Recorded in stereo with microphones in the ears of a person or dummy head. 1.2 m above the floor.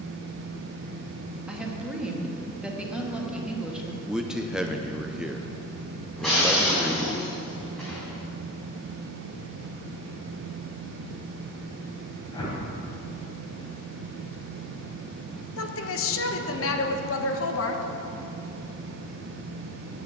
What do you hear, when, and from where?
1.5 s a woman speaking: centre (ahead or behind), 1.4 m
4.1 s a man speaking: 5° right (ahead or behind), 0.5 m
6.2 s breaking glass: 5° left (ahead or behind), 4.5 m
12.3 s a whoosh: 25° left (ahead or behind), 3 m
15.6 s a woman speaking: 70° left (ahead or behind), 1.3 m